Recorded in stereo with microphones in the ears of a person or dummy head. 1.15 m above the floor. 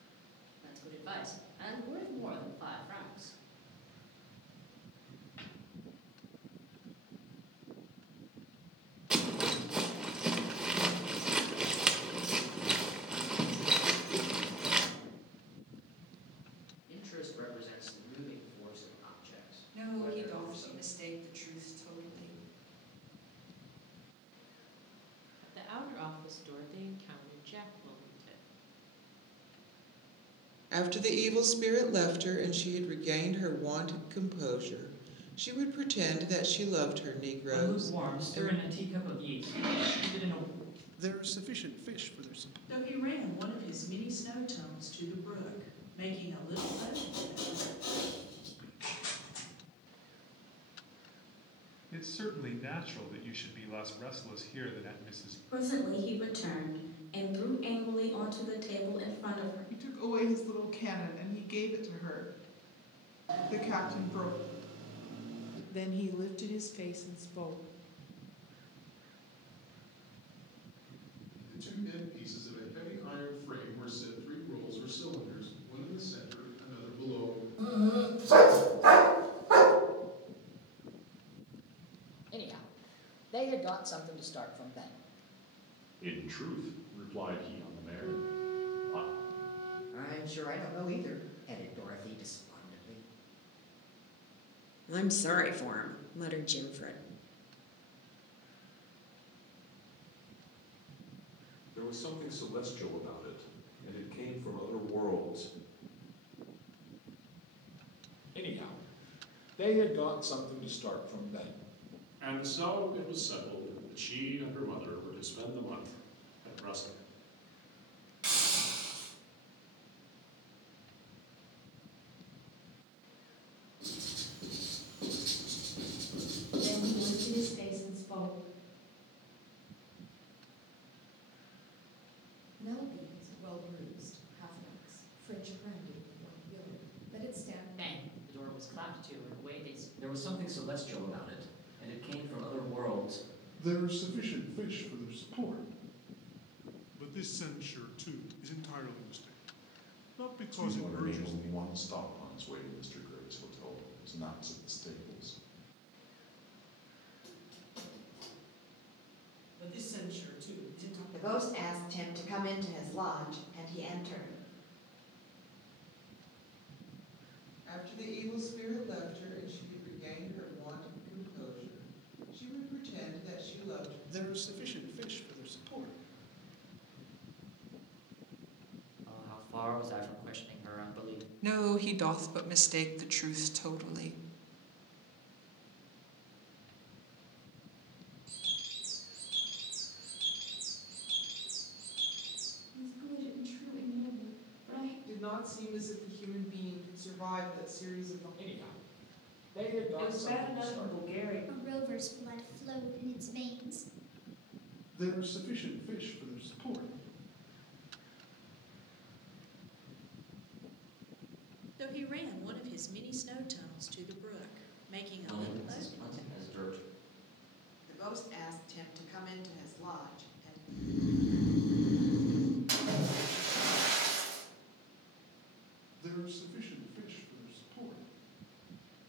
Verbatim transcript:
That's good advice, and worth more than five francs. Interest represents the moving force of objects. No, you don't. You mistake the truth totally. At the outer office door, they encountered Jack Wilmington. After the evil spirit left her and she had regained her wonted composure, she would pretend that she loved her Negroes. Warm, stir in a teacup of yeast. Keep it in a... There are sufficient fish for their supper. So he ran one of his many snow tones to the brook, making a little legend. It's certainly natural that you should be less restless here than at Missus Presently he returned and threw angrily onto the table in front of her. He took away his little cannon and he gave it to her. The captain broke. Then he lifted his face and spoke. The two net pieces of a heavy iron frame were set three rows or cylinders, one in the center, another below. Anyhow, they had got something to start from then. In truth, replied he on the mare. Uh, I'm sure I don't know either, added Dorothy despondently. I'm sorry for him, muttered Jimfred. There was something celestial about it, and it came from other worlds. Anyhow, they had got something to start from then. And so it was settled that she and her mother were to spend the month at Ruskin. Then he lifted his face and spoke. Melby is well bruised, half an ounce. French brandy, one wheeler. Let it stand. Bang! The door was clapped to, and away they... There was something celestial about it, and it came from other worlds. There are sufficient fish for their support. But this censure, too, is entirely mistaken. Not because it urges... only one stop on its way to Mister Gray's hotel. It was announced at the stables. But this censure, too, is entirely... The ghost asked him to come into his lodge, and he entered. After the evil spirit left her and she had regained her wonted composure, she would pretend that she loved her. There are sufficient fish for their support. Oh, how far was I from questioning her unbelief? No, he doth but mistake the truth totally. Not seem as if the human being could survive that series of... Anyhow, they had got it was bad enough in Bulgaria. A rover's blood flowed in its veins. There are sufficient fish for their support. So he ran one of his many snow tunnels to the brook, making a little legend. The ghost asked him to come into his lodge and... There are sufficient fish for their support.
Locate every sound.
0.6 s a woman speaking: 65° right (ahead or behind), 1.9 m
5.4 s a cupboard door: 15° left (ahead or behind), 2 m
9.1 s a rattle: 5° right (ahead or behind), 0.5 m
16.9 s a man speaking: 60° left (ahead or behind), 1.7 m
19.7 s a woman speaking: 70° right (ahead or behind), 3 m
25.4 s a woman speaking: 60° right (ahead or behind), 0.7 m
30.7 s a woman speaking: 40° right (ahead or behind), 0.7 m
37.5 s a man speaking: 25° right (ahead or behind), 2 m
39.4 s a drawer: 25° right (ahead or behind), 0.9 m
41.0 s a man speaking: 60° right (ahead or behind), 0.6 m
42.7 s a woman speaking: 85° left, 2.0 m
46.6 s chopping: 70° left (ahead or behind), 2.5 m
48.6 s tearing paper: 70° left (ahead or behind), 2.5 m
51.9 s a man speaking: 5° left (ahead or behind), 0.7 m
55.5 s a woman speaking: 75° left (ahead or behind), 2.5 m
59.7 s a woman speaking: 50° left (ahead or behind), 1.1 m
63.3 s a sliding door: 75° right (ahead or behind), 0.8 m
65.7 s a woman speaking: 30° left (ahead or behind), 0.6 m
71.4 s a man speaking: 65° left (ahead or behind), 2 m
77.6 s a dog barking: 65° right (ahead or behind), 1.5 m
82.3 s a man speaking: 20° left (ahead or behind), 0.6 m
86.0 s a man speaking: 5° right (ahead or behind), 1.0 m
88.0 s a flute: 25° right (ahead or behind), 0.5 m
89.9 s a man speaking: 20° left (ahead or behind), 0.8 m
94.9 s a woman speaking: 35° left (ahead or behind), 0.5 m
101.8 s a man speaking: 70° left (ahead or behind), 2.5 m
108.3 s a man speaking: 40° left (ahead or behind), 0.9 m
112.2 s a man speaking: 80° right, 3 m
118.2 s a hiss: 20° right (ahead or behind), 2 m
123.8 s writing: 50° right (ahead or behind), 3 m
126.6 s a woman speaking: 50° left (ahead or behind), 3 m
132.6 s a woman speaking: 45° right (ahead or behind), 1.5 m
137.8 s a man speaking: 10° right (ahead or behind), 1.4 m
140.0 s a man speaking: 30° right (ahead or behind), 2.5 m
143.6 s a man speaking: 20° right (ahead or behind), 1.1 m
147.0 s a man speaking: 55° left (ahead or behind), 0.6 m
150.5 s a man speaking: 25° left (ahead or behind), 1.3 m
157.2 s a squeak: 30° left (ahead or behind), 2.0 m
159.6 s a man speaking: 55° right (ahead or behind), 3 m
161.1 s a woman speaking: 20° left (ahead or behind), 2.5 m
167.7 s a woman speaking: 35° left (ahead or behind), 2.5 m
174.1 s a man speaking: 45° right (ahead or behind), 1.0 m
179.1 s a man speaking: 80° right, 1.1 m
181.4 s a woman speaking: 75° right (ahead or behind), 0.6 m
188.3 s a bird: 70° right (ahead or behind), 2.5 m
192.7 s a woman speaking: 90° right, 1.3 m
195.1 s a woman speaking: 15° left (ahead or behind), 2 m
198.4 s a man speaking: 5° right (ahead or behind), 1.4 m
200.0 s a woman speaking: 70° left (ahead or behind), 1.2 m
201.5 s a woman speaking: 60° right (ahead or behind), 1.1 m
204.9 s a man speaking: 10° left (ahead or behind), 1.4 m
211.8 s a woman speaking: 50° right (ahead or behind), 0.7 m
215.2 s a man speaking: 80° right, 1.5 m
217.9 s a woman speaking: 70° left (ahead or behind), 2.0 m
220.7 s snoring: 50° left (ahead or behind), 0.8 m
222.7 s a splash: 55° right (ahead or behind), 2.5 m
226.0 s a man speaking: 50° right (ahead or behind), 2.0 m